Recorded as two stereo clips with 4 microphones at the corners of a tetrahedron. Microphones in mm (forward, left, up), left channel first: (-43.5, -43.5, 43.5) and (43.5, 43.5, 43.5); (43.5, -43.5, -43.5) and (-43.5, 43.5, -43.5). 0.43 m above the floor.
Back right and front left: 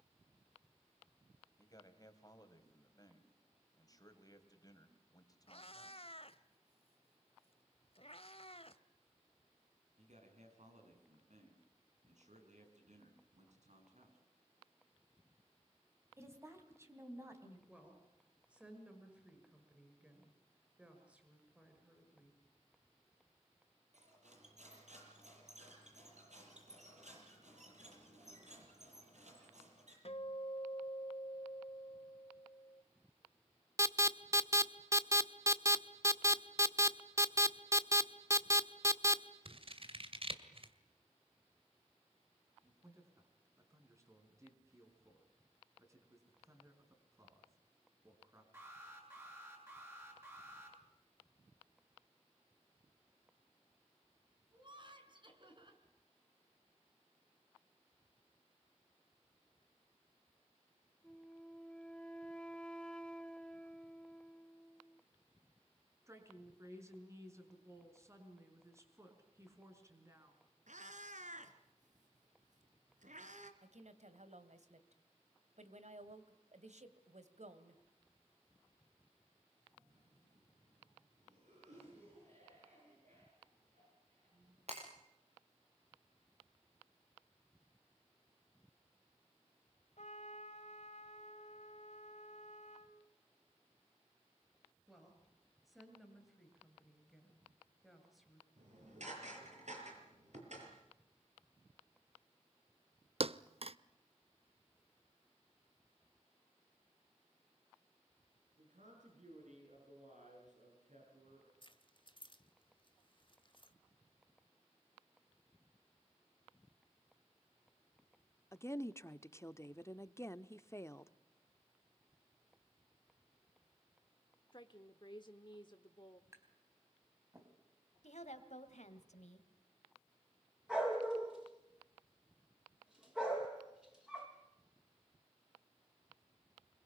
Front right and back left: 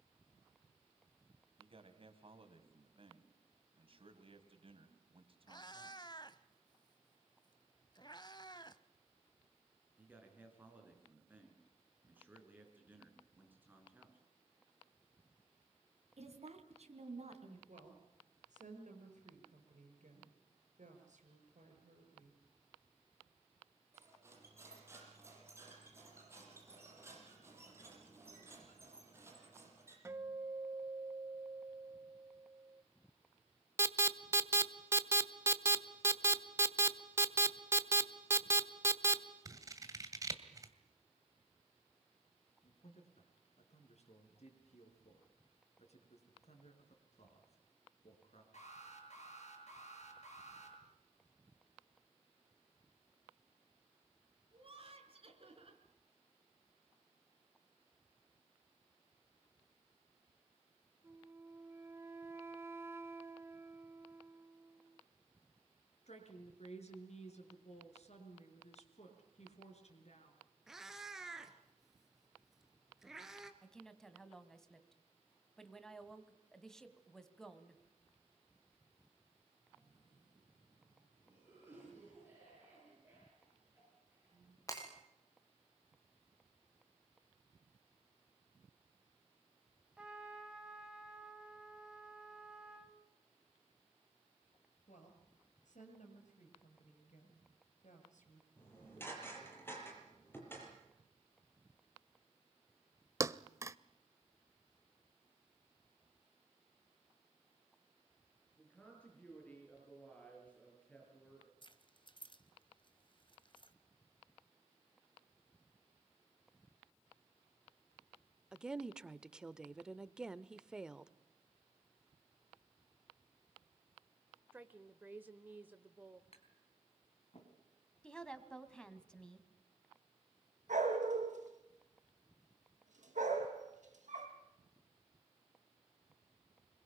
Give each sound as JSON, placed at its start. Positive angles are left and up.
{"t": 1.6, "sound": "a man speaking", "azimuth_deg": 170, "distance_m": 3.0}
{"t": 5.5, "sound": "a cat meowing", "azimuth_deg": -100, "distance_m": 1.0}
{"t": 10.0, "sound": "a man speaking", "azimuth_deg": 60, "distance_m": 6.0}
{"t": 16.2, "sound": "a woman speaking", "azimuth_deg": 110, "distance_m": 3.5}
{"t": 17.7, "sound": "a woman speaking", "azimuth_deg": 125, "distance_m": 7.0}
{"t": 23.9, "sound": "cutlery clinking", "azimuth_deg": 65, "distance_m": 8.0}
{"t": 30.1, "sound": "a guitar", "azimuth_deg": -160, "distance_m": 1.3}
{"t": 33.8, "sound": "an alarm", "azimuth_deg": 85, "distance_m": 1.2}
{"t": 39.5, "sound": "scissors", "azimuth_deg": 75, "distance_m": 2.0}
{"t": 42.6, "sound": "a man speaking", "azimuth_deg": -20, "distance_m": 5.5}
{"t": 48.5, "sound": "an alarm", "azimuth_deg": -25, "distance_m": 8.5}
{"t": 54.5, "sound": "laughter", "azimuth_deg": 95, "distance_m": 5.0}
{"t": 61.0, "sound": "a flute", "azimuth_deg": 155, "distance_m": 1.0}
{"t": 66.1, "sound": "a woman speaking", "azimuth_deg": -20, "distance_m": 5.0}
{"t": 70.7, "sound": "a cat meowing", "azimuth_deg": 45, "distance_m": 2.0}
{"t": 73.6, "sound": "a woman speaking", "azimuth_deg": 40, "distance_m": 2.0}
{"t": 79.6, "sound": "a cough", "azimuth_deg": 65, "distance_m": 8.5}
{"t": 84.7, "sound": "breaking glass", "azimuth_deg": 15, "distance_m": 6.5}
{"t": 90.0, "sound": "a trumpet", "azimuth_deg": -145, "distance_m": 3.0}
{"t": 94.9, "sound": "a woman speaking", "azimuth_deg": -45, "distance_m": 6.5}
{"t": 98.6, "sound": "dishes clattering", "azimuth_deg": 25, "distance_m": 7.0}
{"t": 103.2, "sound": "a thud", "azimuth_deg": 75, "distance_m": 0.7}
{"t": 108.6, "sound": "a man speaking", "azimuth_deg": 30, "distance_m": 7.0}
{"t": 111.6, "sound": "keys jangling", "azimuth_deg": -90, "distance_m": 1.2}
{"t": 118.5, "sound": "a woman speaking", "azimuth_deg": -155, "distance_m": 0.7}
{"t": 124.5, "sound": "a woman speaking", "azimuth_deg": -160, "distance_m": 1.0}
{"t": 126.3, "sound": "tapping", "azimuth_deg": -20, "distance_m": 3.5}
{"t": 128.0, "sound": "a woman speaking", "azimuth_deg": -130, "distance_m": 2.5}
{"t": 130.7, "sound": "a dog barking", "azimuth_deg": 130, "distance_m": 5.0}